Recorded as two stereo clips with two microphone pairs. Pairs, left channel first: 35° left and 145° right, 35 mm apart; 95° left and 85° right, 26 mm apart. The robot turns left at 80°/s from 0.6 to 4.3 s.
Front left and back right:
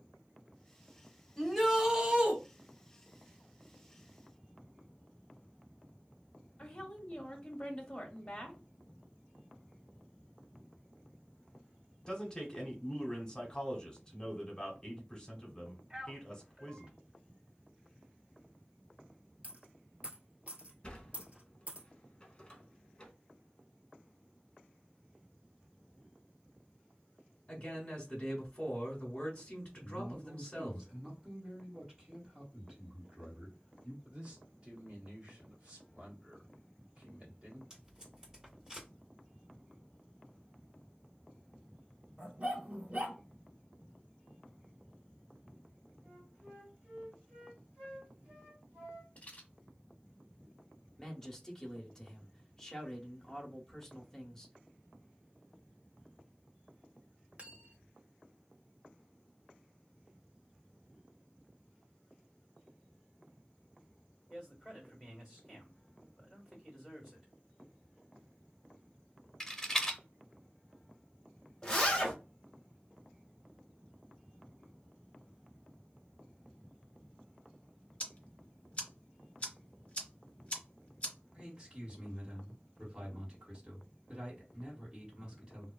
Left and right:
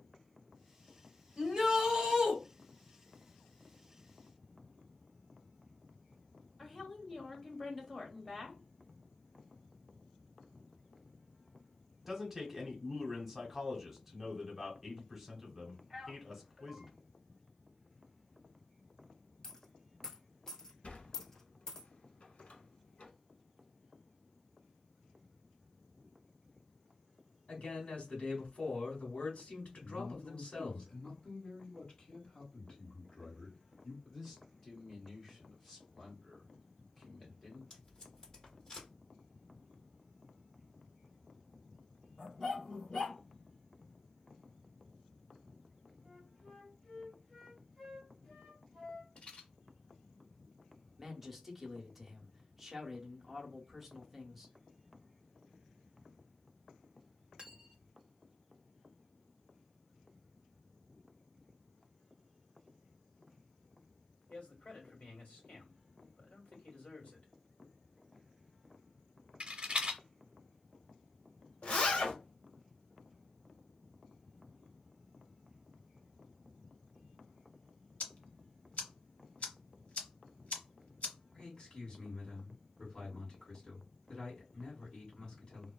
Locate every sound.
1.4 s a shout: 45° right, 1.0 m; by 2.4 s 125° right, 1.0 m
6.6 s a woman speaking: 35° left, 0.7 m
12.1 s a man speaking: 15° right, 1.0 m
15.9 s a man speaking: 165° right, 0.8 m
19.4 s a dropped coin: 165° left, 1.0 m
20.8 s a sliding door: 95° left, 0.7 m
27.5 s a man speaking: 90° left, 1.2 m
29.8 s a man speaking: 150° left, 1.8 m
34.0 s a man speaking: straight behind, 1.5 m
37.7 s tape being pulled: 155° left, 1.7 m
42.2 s a dog barking: 160° left, 1.5 m
46.0 s a flute: 160° left, 1.8 m
49.2 s a rattle: 70° left, 0.8 m
51.0 s a man speaking: 15° right, 0.7 m
57.4 s cutlery clinking: 105° right, 0.5 m
64.3 s a man speaking: 120° left, 1.3 m
69.4 s a rattle: 45° right, 0.6 m
71.6 s a zipper: 95° left, 1.0 m
78.0 s ticking: 85° left, 1.0 m
81.3 s a man speaking: 150° left, 1.8 m